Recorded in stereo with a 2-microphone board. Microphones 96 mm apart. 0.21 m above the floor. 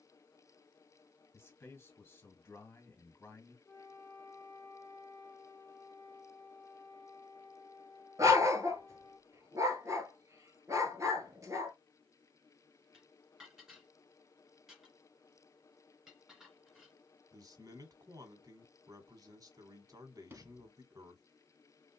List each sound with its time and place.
1.3 s a man speaking: 25° left (ahead or behind), 1.5 m
3.6 s a flute: 20° left (ahead or behind), 1.8 m
8.2 s a dog barking: 35° right (ahead or behind), 1.0 m
12.9 s dishes clattering: 5° right (ahead or behind), 1.7 m
17.3 s a man speaking: 40° right (ahead or behind), 1.3 m
20.3 s a sliding door: 25° right (ahead or behind), 1.0 m